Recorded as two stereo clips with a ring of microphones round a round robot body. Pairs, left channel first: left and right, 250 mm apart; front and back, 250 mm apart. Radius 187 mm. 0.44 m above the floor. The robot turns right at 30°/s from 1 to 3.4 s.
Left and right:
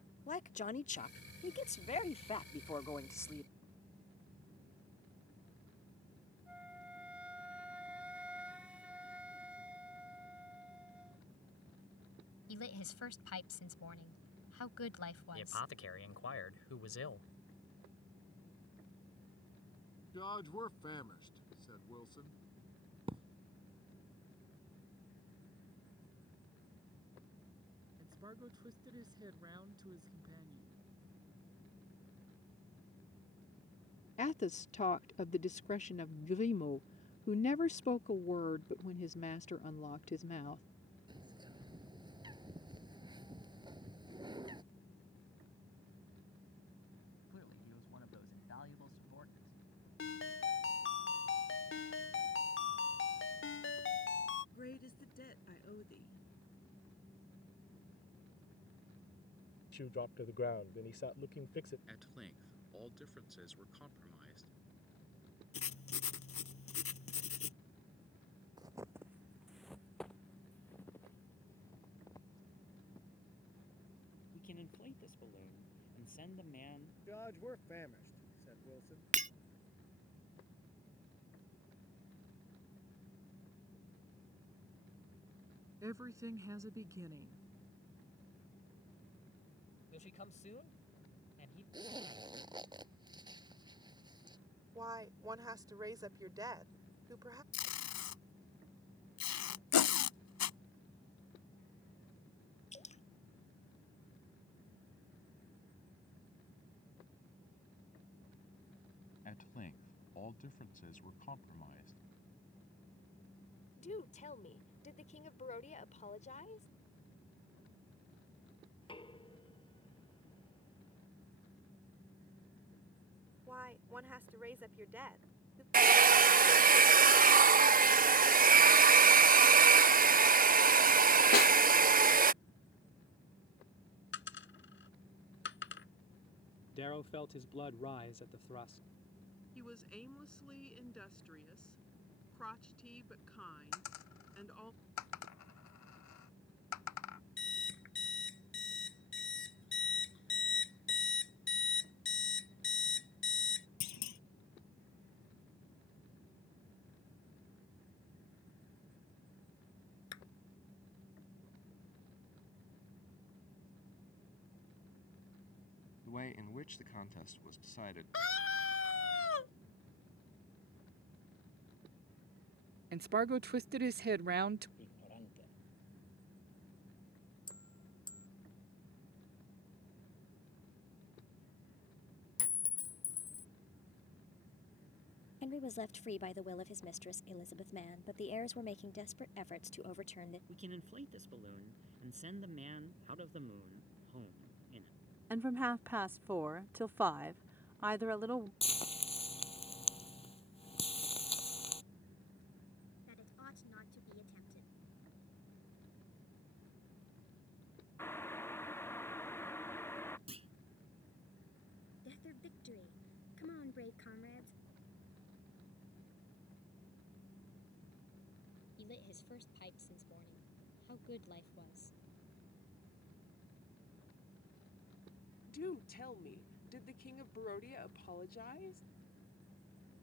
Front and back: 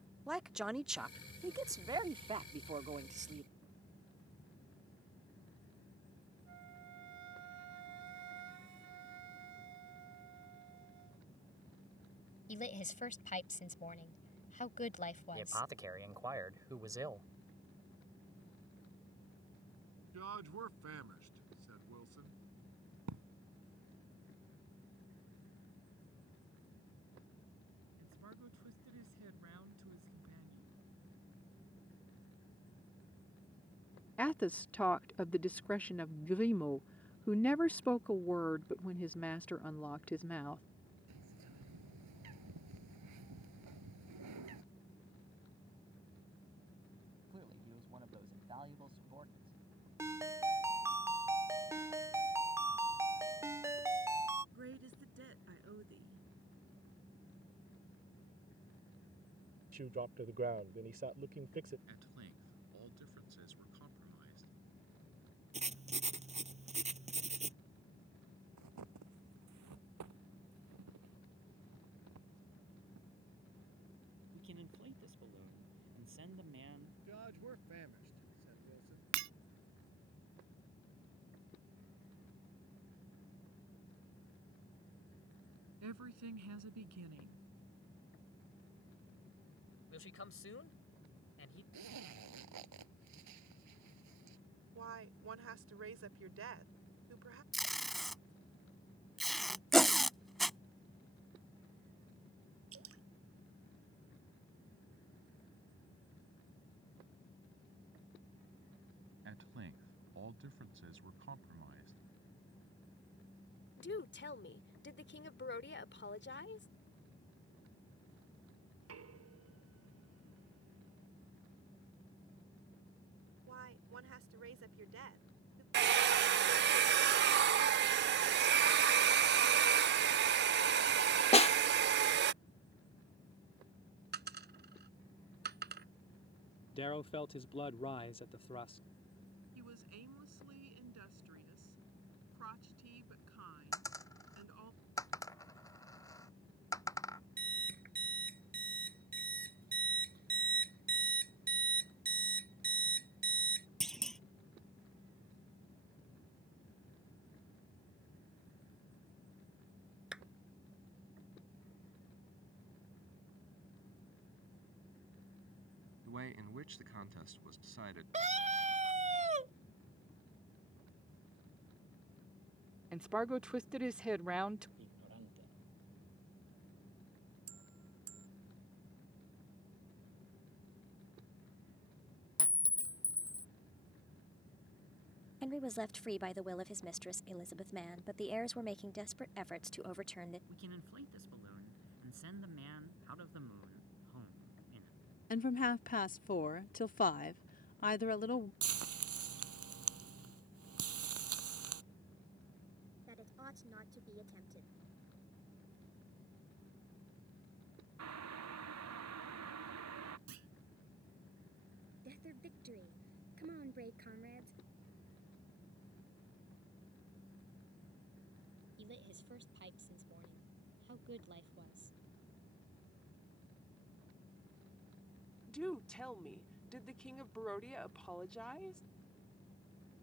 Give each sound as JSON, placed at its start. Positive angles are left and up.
{"t": 0.3, "sound": "a man speaking", "azimuth_deg": 95}
{"t": 6.5, "sound": "a flute", "azimuth_deg": -175}
{"t": 12.5, "sound": "a woman speaking", "azimuth_deg": 60}
{"t": 15.3, "sound": "a man speaking", "azimuth_deg": 105}
{"t": 20.1, "sound": "a man speaking", "azimuth_deg": 160}
{"t": 23.1, "sound": "a thud", "azimuth_deg": -160}
{"t": 28.0, "sound": "a man speaking", "azimuth_deg": -165}
{"t": 34.2, "sound": "a woman speaking", "azimuth_deg": 80}
{"t": 41.1, "sound": "a bird", "azimuth_deg": -160}
{"t": 47.3, "sound": "a man speaking", "azimuth_deg": 110}
{"t": 50.0, "sound": "a ringtone", "azimuth_deg": 105}
{"t": 54.5, "sound": "a woman speaking", "azimuth_deg": 140}
{"t": 59.7, "sound": "a man speaking", "azimuth_deg": 130}
{"t": 61.9, "sound": "a man speaking", "azimuth_deg": 180}
{"t": 65.5, "sound": "writing", "azimuth_deg": 115}
{"t": 68.6, "sound": "footsteps", "azimuth_deg": -165}
{"t": 74.3, "sound": "a man speaking", "azimuth_deg": 145}
{"t": 77.1, "sound": "a man speaking", "azimuth_deg": 170}
{"t": 79.1, "sound": "breaking glass", "azimuth_deg": -150}
{"t": 85.8, "sound": "a woman speaking", "azimuth_deg": -165}
{"t": 89.9, "sound": "a man speaking", "azimuth_deg": 25}
{"t": 91.7, "sound": "a zipper", "azimuth_deg": -165}
{"t": 94.8, "sound": "a woman speaking", "azimuth_deg": -165}
{"t": 97.5, "sound": "tape being pulled", "azimuth_deg": 90}
{"t": 99.7, "sound": "a whoosh", "azimuth_deg": 85}
{"t": 102.7, "sound": "dripping", "azimuth_deg": 155}
{"t": 109.2, "sound": "a man speaking", "azimuth_deg": 145}
{"t": 113.8, "sound": "a woman speaking", "azimuth_deg": 30}
{"t": 118.8, "sound": "knocking", "azimuth_deg": 160}
{"t": 123.5, "sound": "a woman speaking", "azimuth_deg": -170}
{"t": 125.7, "sound": "a hair dryer", "azimuth_deg": -145}
{"t": 131.3, "sound": "a snare drum", "azimuth_deg": 55}
{"t": 134.1, "sound": "a dropped coin", "azimuth_deg": 130}
{"t": 136.7, "sound": "a man speaking", "azimuth_deg": 45}
{"t": 139.6, "sound": "a woman speaking", "azimuth_deg": 175}
{"t": 143.7, "sound": "a dropped coin", "azimuth_deg": 75}
{"t": 147.4, "sound": "an alarm clock", "azimuth_deg": 130}
{"t": 153.8, "sound": "a clunk", "azimuth_deg": 90}
{"t": 160.1, "sound": "a clap", "azimuth_deg": 95}
{"t": 166.1, "sound": "a man speaking", "azimuth_deg": 145}
{"t": 168.1, "sound": "a scream", "azimuth_deg": 120}
{"t": 172.9, "sound": "a man speaking", "azimuth_deg": -95}
{"t": 174.8, "sound": "a man speaking", "azimuth_deg": 145}
{"t": 177.5, "sound": "a bell", "azimuth_deg": 165}
{"t": 182.4, "sound": "a clink", "azimuth_deg": 60}
{"t": 185.4, "sound": "a woman speaking", "azimuth_deg": 85}
{"t": 190.5, "sound": "a man speaking", "azimuth_deg": -150}
{"t": 195.3, "sound": "a woman speaking", "azimuth_deg": -15}
{"t": 198.6, "sound": "frying", "azimuth_deg": 155}
{"t": 203.1, "sound": "a woman speaking", "azimuth_deg": 105}
{"t": 208.0, "sound": "boiling", "azimuth_deg": 170}
{"t": 210.3, "sound": "a clunk", "azimuth_deg": -155}
{"t": 212.1, "sound": "a woman speaking", "azimuth_deg": 130}
{"t": 218.8, "sound": "a woman speaking", "azimuth_deg": 140}
{"t": 225.5, "sound": "a woman speaking", "azimuth_deg": 85}